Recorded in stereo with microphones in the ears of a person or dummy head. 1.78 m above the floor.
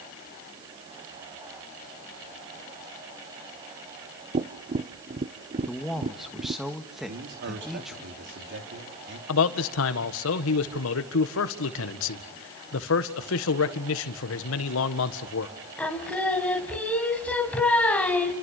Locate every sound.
4.3 s tapping: 35° right (ahead or behind), 0.8 m
5.7 s a man speaking: centre (ahead or behind), 1.8 m
7.0 s a man speaking: 65° right (ahead or behind), 4 m
9.3 s a man speaking: 80° left, 1.8 m
15.8 s singing: 5° left (ahead or behind), 2.5 m